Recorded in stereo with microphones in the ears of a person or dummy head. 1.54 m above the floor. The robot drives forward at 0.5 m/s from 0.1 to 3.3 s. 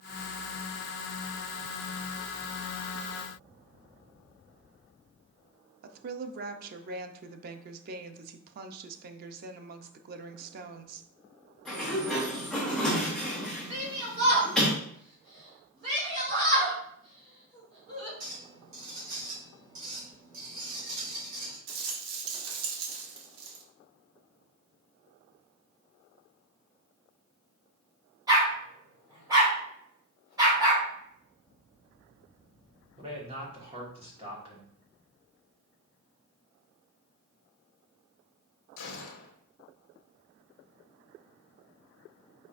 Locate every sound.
5.8 s a woman speaking: 55° right (ahead or behind), 0.6 m
11.7 s a sliding door: 5° left (ahead or behind), 1.3 m
13.7 s a shout: 35° right (ahead or behind), 2.5 m
18.2 s a clink: 40° right (ahead or behind), 2.5 m
21.7 s a rattle: 85° right, 1.2 m
28.3 s a dog barking: 20° right (ahead or behind), 2 m
33.0 s a man speaking: 25° right (ahead or behind), 1.6 m
38.8 s a gunshot: 70° left (ahead or behind), 1.0 m